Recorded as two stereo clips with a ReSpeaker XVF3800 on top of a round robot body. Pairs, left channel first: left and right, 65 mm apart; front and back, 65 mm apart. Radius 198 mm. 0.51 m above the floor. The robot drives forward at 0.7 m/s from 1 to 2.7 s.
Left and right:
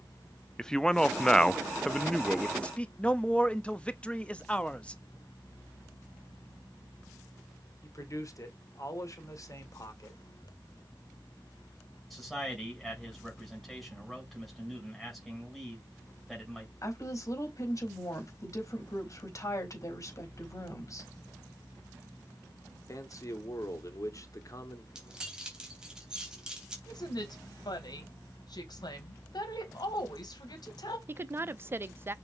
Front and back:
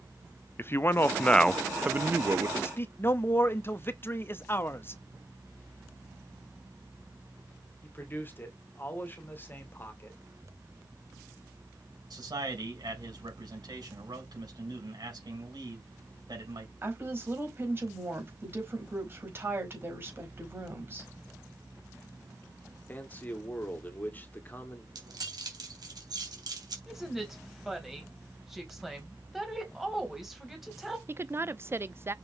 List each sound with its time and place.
0.6 s a man speaking: 15° left, 0.8 m; by 2.5 s 170° left, 1.0 m
2.6 s a man speaking: 25° left, 1.4 m
7.8 s a man speaking: 60° left, 2.5 m
12.1 s a man speaking: 175° left, 5 m
16.8 s a woman speaking: 125° left, 4.5 m
22.9 s a man speaking: 60° left, 2.5 m
24.9 s keys jangling: 170° right, 3 m
26.9 s a woman speaking: 95° left, 3.5 m
31.1 s a woman speaking: 135° right, 0.9 m